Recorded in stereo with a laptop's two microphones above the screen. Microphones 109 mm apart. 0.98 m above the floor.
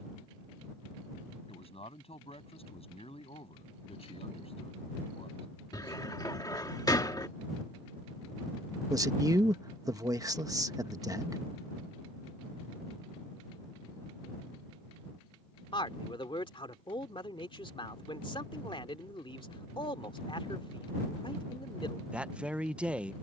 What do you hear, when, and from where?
1.5 s a man speaking: 65° left (ahead or behind)
5.7 s a cupboard door: 35° left (ahead or behind)
8.9 s a man speaking: 35° right (ahead or behind)
15.7 s a man speaking: 50° left (ahead or behind)
22.1 s a man speaking: 10° right (ahead or behind)